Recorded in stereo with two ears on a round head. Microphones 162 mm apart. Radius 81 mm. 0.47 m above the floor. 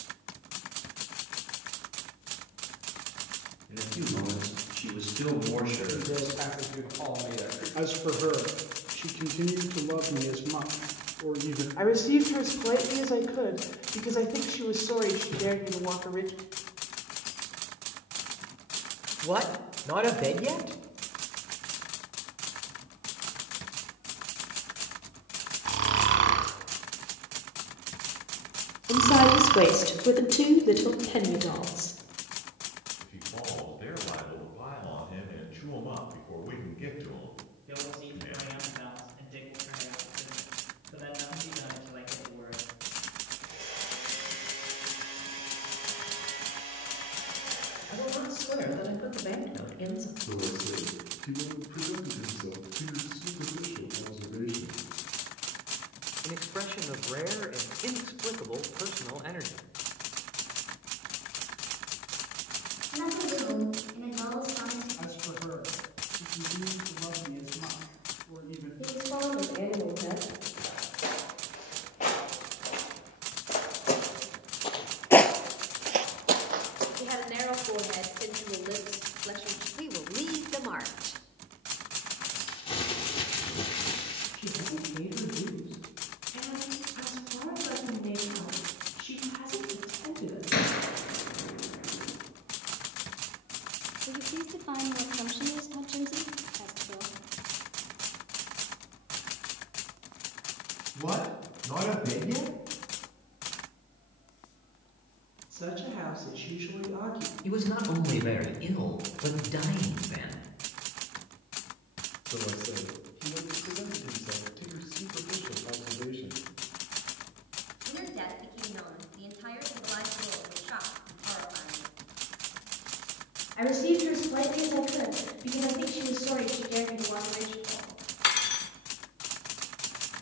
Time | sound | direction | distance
3.7 | a man speaking | 50° right (ahead or behind) | 6.5 m
5.9 | a man speaking | 15° right (ahead or behind) | 3 m
7.8 | a man speaking | 35° right (ahead or behind) | 1.1 m
11.8 | a woman speaking | 20° left (ahead or behind) | 1.0 m
15.3 | a whoosh | 50° right (ahead or behind) | 4.5 m
19.2 | a man speaking | 10° right (ahead or behind) | 1.3 m
25.6 | snoring | 70° right (ahead or behind) | 0.7 m
28.9 | a woman speaking | 35° left (ahead or behind) | 1.3 m
33.0 | a man speaking | 55° left (ahead or behind) | 1.8 m
37.7 | a man speaking | 55° right (ahead or behind) | 4.5 m
43.4 | a blender | 35° right (ahead or behind) | 6.5 m
47.9 | a woman speaking | 55° left (ahead or behind) | 2 m
50.2 | a man speaking | 60° left (ahead or behind) | 3.5 m
56.2 | a man speaking | 10° right (ahead or behind) | 1.0 m
62.9 | a woman speaking | 10° right (ahead or behind) | 6 m
65.0 | a man speaking | 15° left (ahead or behind) | 3.5 m
68.8 | a woman speaking | 20° left (ahead or behind) | 2.5 m
70.6 | footsteps | 45° left (ahead or behind) | 4.5 m
77.0 | a woman speaking | 45° right (ahead or behind) | 1.4 m
79.8 | a woman speaking | centre (ahead or behind) | 1.2 m
82.5 | crumpling | 30° left (ahead or behind) | 1.2 m
84.4 | a woman speaking | 65° left (ahead or behind) | 5 m
90.5 | a gunshot | 60° left (ahead or behind) | 1.5 m
94.1 | a woman speaking | 30° right (ahead or behind) | 1.1 m
101.0 | a man speaking | 5° right (ahead or behind) | 3 m
105.5 | a woman speaking | 30° right (ahead or behind) | 5 m
107.4 | a man speaking | 50° left (ahead or behind) | 2 m
112.2 | a man speaking | 30° left (ahead or behind) | 2 m
117.9 | a woman speaking | 70° right (ahead or behind) | 2.5 m
123.6 | a woman speaking | 60° left (ahead or behind) | 2.5 m
128.2 | cutlery clinking | 60° left (ahead or behind) | 0.7 m